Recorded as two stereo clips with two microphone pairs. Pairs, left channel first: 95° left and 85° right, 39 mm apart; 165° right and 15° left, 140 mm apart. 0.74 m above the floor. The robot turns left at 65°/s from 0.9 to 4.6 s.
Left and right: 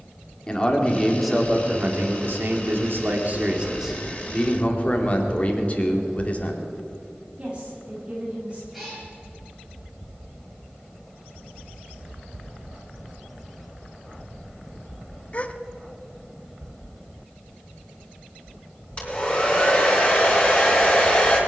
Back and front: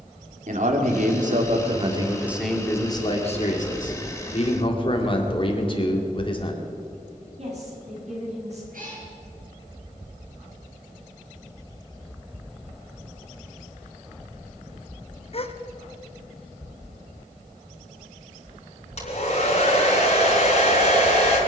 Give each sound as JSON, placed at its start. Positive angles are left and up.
{"t": 0.5, "sound": "a man speaking", "azimuth_deg": 25, "distance_m": 2.5}
{"t": 7.4, "sound": "a woman speaking", "azimuth_deg": -25, "distance_m": 7.5}
{"t": 8.7, "sound": "a cat meowing", "azimuth_deg": 0, "distance_m": 7.5}
{"t": 15.3, "sound": "a gasp", "azimuth_deg": 150, "distance_m": 0.8}
{"t": 19.0, "sound": "a hair dryer", "azimuth_deg": 155, "distance_m": 4.0}